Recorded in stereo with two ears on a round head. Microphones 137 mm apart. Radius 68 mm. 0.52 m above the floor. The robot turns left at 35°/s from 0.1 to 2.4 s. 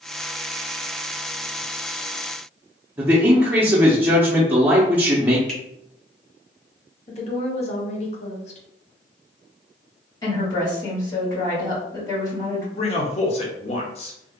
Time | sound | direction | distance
3.0 | a man speaking | 10° right (ahead or behind) | 0.6 m
5.5 | a finger snap | 5° left (ahead or behind) | 1.5 m
7.1 | a woman speaking | 45° left (ahead or behind) | 0.9 m
10.2 | a woman speaking | 25° left (ahead or behind) | 1.9 m
12.7 | a man speaking | 40° left (ahead or behind) | 0.9 m